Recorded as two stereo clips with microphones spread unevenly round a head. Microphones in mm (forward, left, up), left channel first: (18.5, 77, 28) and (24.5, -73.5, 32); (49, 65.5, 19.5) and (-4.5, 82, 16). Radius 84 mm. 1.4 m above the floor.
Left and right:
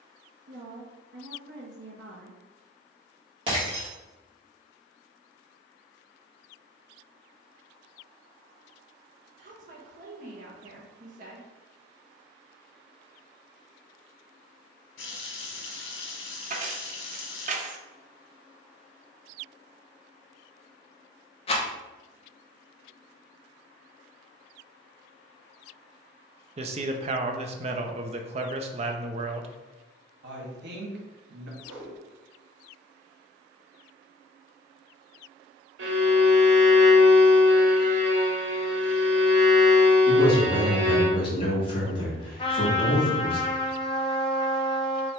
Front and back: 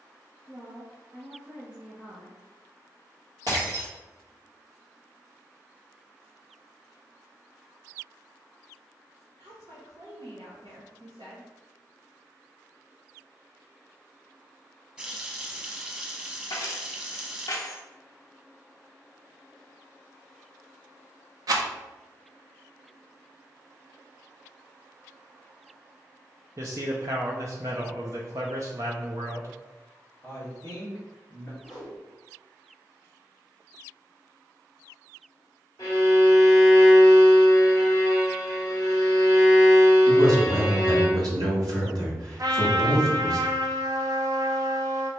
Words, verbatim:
No, I have friends nearby. That's my playmate out there, he said. You see the power of this medal of the cleverest lad in the world. I think no. It was well that it was no further, for both were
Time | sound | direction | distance
0.5 | a woman speaking | 115° right | 0.8 m
3.5 | breaking glass | 150° right | 1.6 m
9.4 | a woman speaking | 135° right | 0.8 m
15.0 | a running tap | 85° left | 1.2 m
16.5 | keys jangling | 50° right | 0.6 m
21.5 | a rattle | 150° left | 0.7 m
26.6 | a man speaking | 140° right | 0.5 m
30.2 | a woman speaking | 95° right | 1.4 m
31.6 | a whoosh | 80° right | 1.2 m
35.8 | a violin | 90° right | 1.2 m
40.1 | a man speaking | 155° left | 1.6 m
42.4 | a trumpet | 155° left | 0.7 m